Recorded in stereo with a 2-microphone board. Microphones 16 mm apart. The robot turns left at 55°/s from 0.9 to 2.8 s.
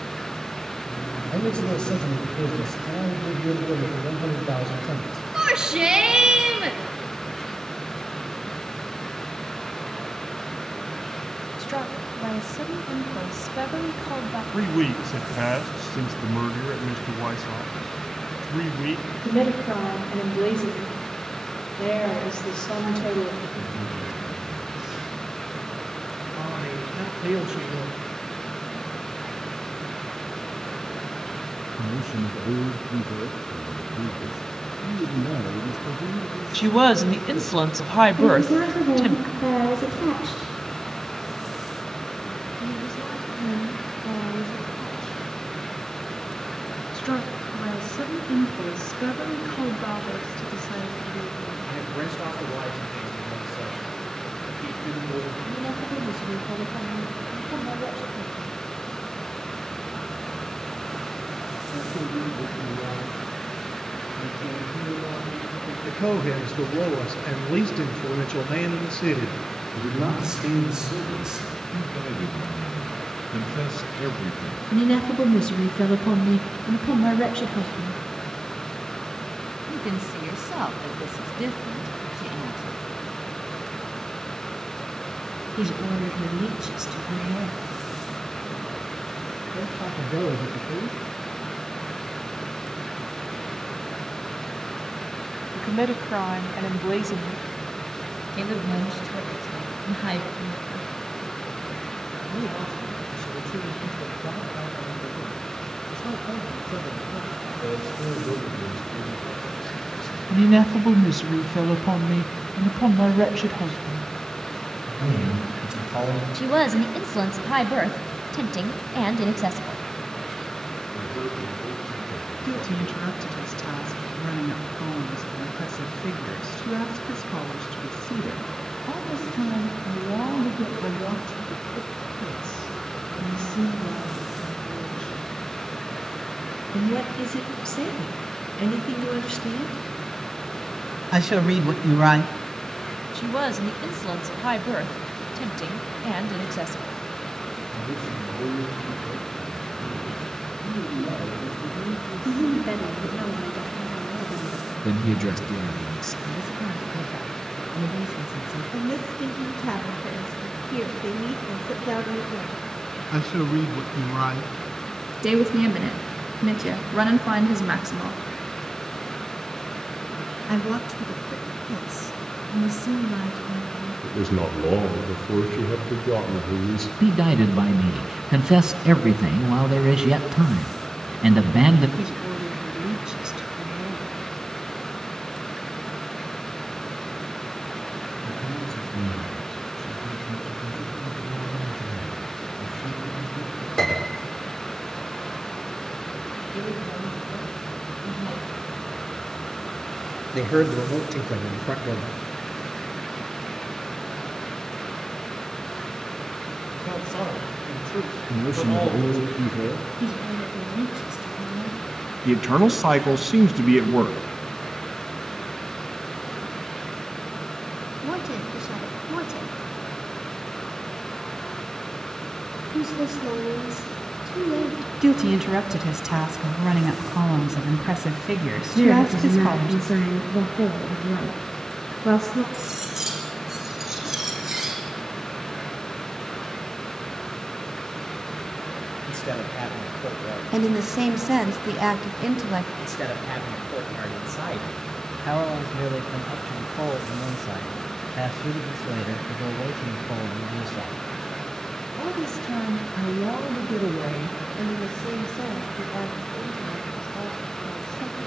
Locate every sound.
1.3 s a man speaking: 110° left, 5 m; by 5.2 s 25° left, 5 m
5.3 s a shout: 40° right (ahead or behind), 3.5 m
11.6 s a woman speaking: 20° left (ahead or behind), 1.4 m
14.5 s a man speaking: 15° left (ahead or behind), 1.2 m
19.1 s a woman speaking: 70° left (ahead or behind), 5.5 m
23.5 s a man speaking: 30° right (ahead or behind), 8.5 m
26.4 s a man speaking: 30° right (ahead or behind), 4 m
31.8 s a man speaking: centre (ahead or behind), 2.5 m
36.5 s a woman speaking: 15° left (ahead or behind), 1.0 m
38.2 s a woman speaking: 15° left (ahead or behind), 3 m
42.6 s a woman speaking: 50° left (ahead or behind), 7.5 m
46.9 s a woman speaking: 55° left (ahead or behind), 3 m
51.7 s a man speaking: 20° left (ahead or behind), 4.5 m
55.5 s a woman speaking: 15° left (ahead or behind), 5.5 m
61.7 s a man speaking: 45° left (ahead or behind), 4 m
65.8 s a man speaking: 70° left (ahead or behind), 3 m
69.8 s a man speaking: 35° right (ahead or behind), 9 m
71.7 s a man speaking: 35° left (ahead or behind), 3 m
74.7 s a woman speaking: 65° left (ahead or behind), 2.5 m
79.7 s a woman speaking: 40° right (ahead or behind), 1.5 m
85.6 s a woman speaking: 20° right (ahead or behind), 3.5 m
89.5 s a man speaking: 50° left (ahead or behind), 1.7 m
95.5 s a woman speaking: centre (ahead or behind), 1.0 m
98.3 s a woman speaking: 5° left (ahead or behind), 3 m
102.3 s a man speaking: 45° left (ahead or behind), 4 m
107.6 s a man speaking: 35° left (ahead or behind), 7.5 m
110.3 s a woman speaking: 10° left (ahead or behind), 1.3 m
114.9 s a man speaking: 45° right (ahead or behind), 9 m
116.3 s a woman speaking: 20° left (ahead or behind), 1.3 m
120.9 s a man speaking: 40° left (ahead or behind), 8.5 m
122.4 s a woman speaking: 45° left (ahead or behind), 2.5 m
128.9 s a woman speaking: 55° left (ahead or behind), 8 m
130.8 s a woman speaking: 75° left (ahead or behind), 5.5 m
136.7 s a woman speaking: 50° left (ahead or behind), 3 m
141.1 s a man speaking: 25° right (ahead or behind), 1.3 m
143.1 s a woman speaking: 20° left (ahead or behind), 1.1 m
147.7 s a man speaking: 65° left (ahead or behind), 5.5 m
152.2 s a woman speaking: 20° left (ahead or behind), 3.5 m
154.8 s a man speaking: 30° left (ahead or behind), 2 m
156.2 s a man speaking: 30° right (ahead or behind), 2 m
158.7 s a woman speaking: 40° left (ahead or behind), 5 m
163.1 s a man speaking: 20° left (ahead or behind), 1.6 m
165.2 s a woman speaking: 15° right (ahead or behind), 2.5 m
170.5 s a woman speaking: 5° left (ahead or behind), 2.5 m
174.0 s a man speaking: 30° left (ahead or behind), 3.5 m
177.0 s a man speaking: 35° right (ahead or behind), 1.4 m
182.0 s a woman speaking: 50° right (ahead or behind), 2.0 m
188.2 s a man speaking: 30° left (ahead or behind), 7 m
193.8 s a piano: 35° left (ahead or behind), 6.5 m
196.5 s a woman speaking: 15° left (ahead or behind), 7 m
200.3 s a man speaking: 20° left (ahead or behind), 2.5 m
206.7 s a man speaking: 70° left (ahead or behind), 4.5 m
208.3 s a man speaking: 5° left (ahead or behind), 3.5 m
210.0 s a woman speaking: 45° right (ahead or behind), 3.5 m
212.2 s a man speaking: 10° right (ahead or behind), 1.5 m
218.0 s a woman speaking: 40° right (ahead or behind), 1.7 m
222.7 s a woman speaking: 20° right (ahead or behind), 4.5 m
225.0 s a woman speaking: 20° right (ahead or behind), 1.5 m
228.8 s a woman speaking: 20° left (ahead or behind), 2 m
232.5 s cutlery clinking: 20° right (ahead or behind), 6 m
239.0 s a man speaking: 70° left (ahead or behind), 3.5 m
240.5 s a woman speaking: 25° right (ahead or behind), 1.2 m
242.8 s a man speaking: 15° left (ahead or behind), 3.5 m
245.1 s a man speaking: 15° left (ahead or behind), 1.2 m
252.0 s a woman speaking: 45° left (ahead or behind), 3.5 m
254.6 s a woman speaking: 65° left (ahead or behind), 7 m